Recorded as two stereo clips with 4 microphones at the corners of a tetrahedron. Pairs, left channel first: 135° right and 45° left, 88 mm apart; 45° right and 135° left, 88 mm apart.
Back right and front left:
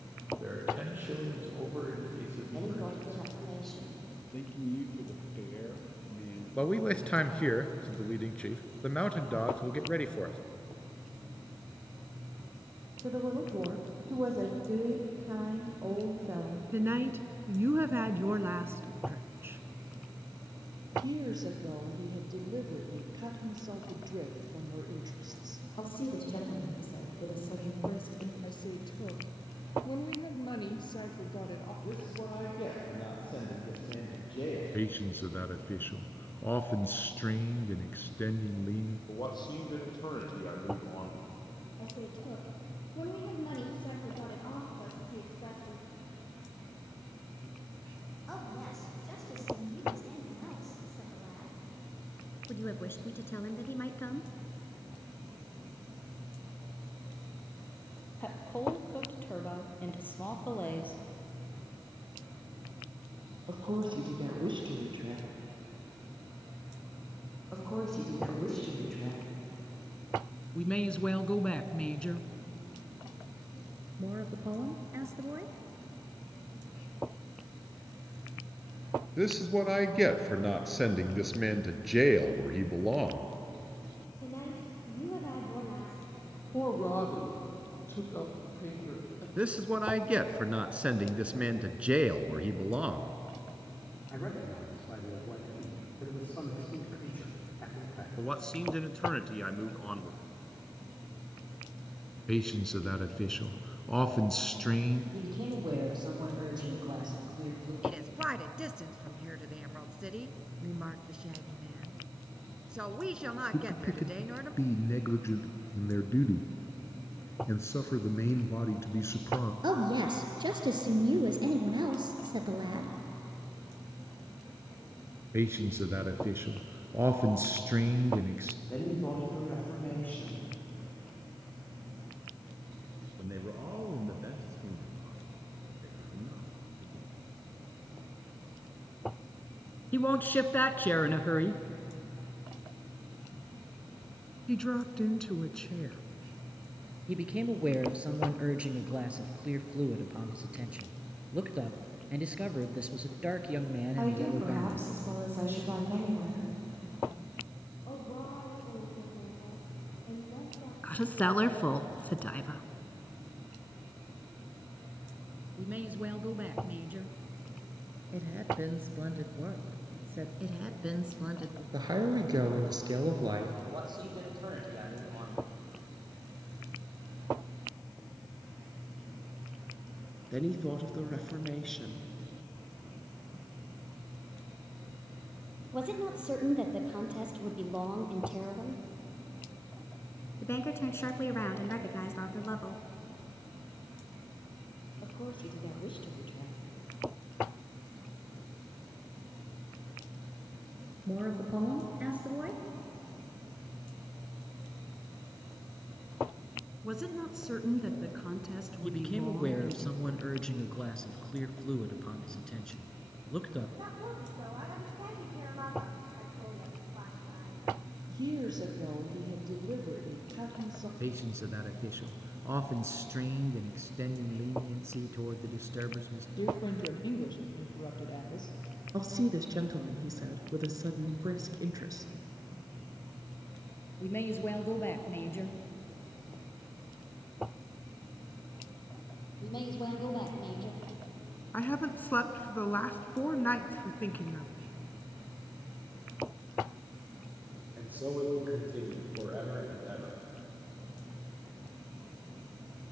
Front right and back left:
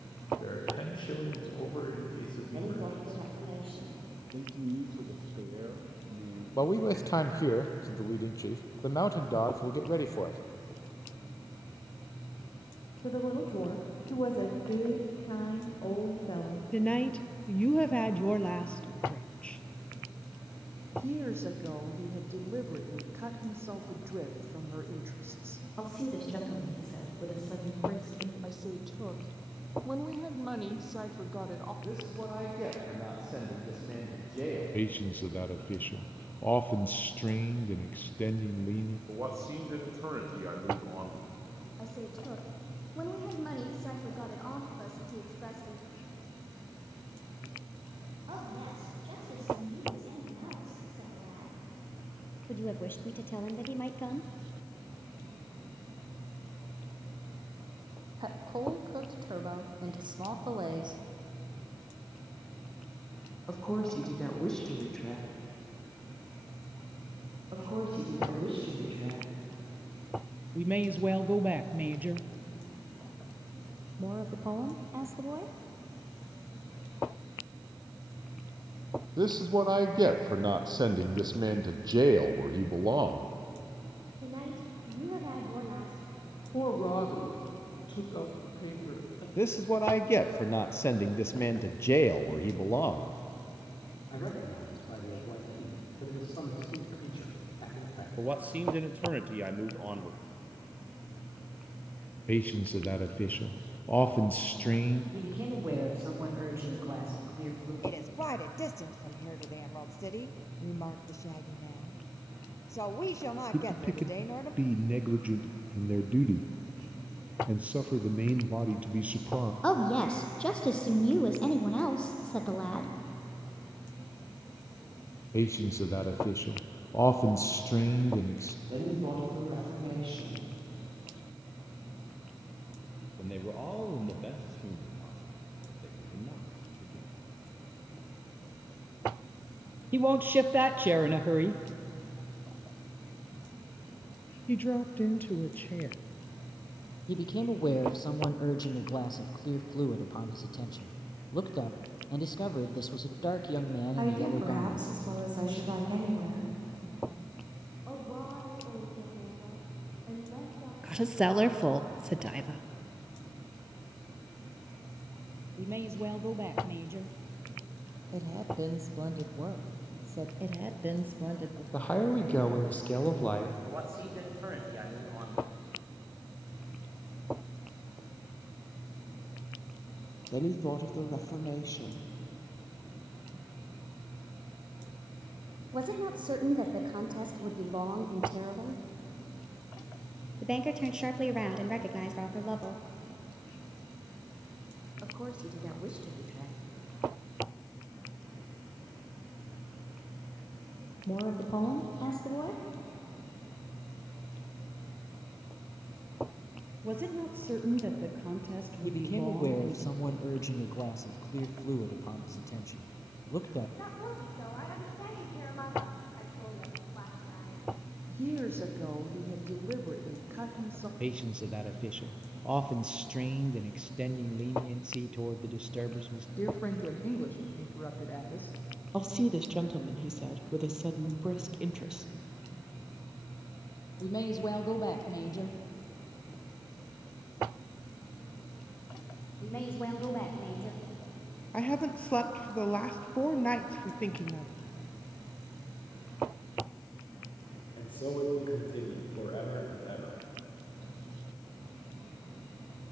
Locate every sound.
0.4 s a man speaking: 25° right, 5 m
2.5 s a woman speaking: 135° left, 6.5 m
4.3 s a man speaking: 155° left, 3 m
6.6 s a man speaking: 65° right, 1.5 m
13.0 s a woman speaking: 15° right, 4.5 m
16.7 s a woman speaking: 15° left, 1.3 m
20.9 s a woman speaking: 75° left, 3 m
25.8 s a woman speaking: 130° right, 6 m
28.4 s a woman speaking: 140° right, 2 m
31.8 s a man speaking: 145° right, 4.5 m
34.7 s a man speaking: 95° right, 1.3 m
39.1 s a man speaking: 170° right, 4 m
41.8 s a woman speaking: 130° right, 3 m
48.3 s a woman speaking: 135° left, 9 m
52.5 s a woman speaking: 90° right, 1.6 m
58.2 s a woman speaking: 155° left, 3 m
63.5 s a woman speaking: 40° left, 3.5 m
67.5 s a woman speaking: 140° left, 7 m
70.5 s a woman speaking: 165° left, 1.2 m
74.0 s a woman speaking: 90° left, 1.6 m
79.2 s a man speaking: 130° left, 1.9 m
84.2 s a woman speaking: 165° left, 4 m
86.5 s a woman speaking: 75° right, 4.5 m
89.4 s a man speaking: 20° right, 1.4 m
94.1 s a man speaking: 70° right, 7.5 m
98.2 s a man speaking: 155° left, 1.1 m
102.3 s a man speaking: 60° right, 1.2 m
105.1 s a man speaking: 80° left, 7.5 m
107.8 s a woman speaking: 30° right, 1.3 m
113.5 s a man speaking: 165° right, 1.3 m
119.6 s a woman speaking: 30° left, 2 m
125.3 s a man speaking: 5° right, 1.5 m
128.7 s a woman speaking: 155° left, 9.5 m
133.2 s a man speaking: 50° left, 1.9 m
139.9 s a man speaking: 175° left, 1.2 m
144.5 s a woman speaking: 65° right, 1.1 m
147.1 s a man speaking: 30° right, 1.9 m
154.0 s a woman speaking: 105° left, 6 m
157.9 s a woman speaking: 140° right, 5 m
160.8 s a woman speaking: 165° right, 1.1 m
165.6 s a woman speaking: 100° left, 1.5 m
168.1 s a woman speaking: 100° left, 2 m
170.4 s a woman speaking: 105° left, 1.6 m
171.7 s a man speaking: 25° left, 2.5 m
173.7 s a man speaking: 75° left, 5.5 m
180.3 s a woman speaking: 55° right, 2 m
185.7 s a woman speaking: 120° left, 3 m
190.4 s a woman speaking: 150° right, 1.7 m
195.0 s a woman speaking: 150° right, 3.5 m
201.1 s a woman speaking: 25° right, 2.5 m
206.8 s a woman speaking: 120° left, 1.6 m
208.8 s a man speaking: 60° right, 1.8 m
213.8 s a woman speaking: 10° left, 6.5 m
218.1 s a woman speaking: 75° left, 3.5 m
221.0 s a man speaking: 65° left, 1.2 m
226.4 s a woman speaking: 110° right, 2.5 m
228.9 s a woman speaking: 55° left, 2 m
234.0 s a woman speaking: 80° right, 2.5 m
239.4 s a woman speaking: 110° right, 5 m
241.5 s a woman speaking: 100° right, 1.5 m
247.8 s a man speaking: 30° right, 6 m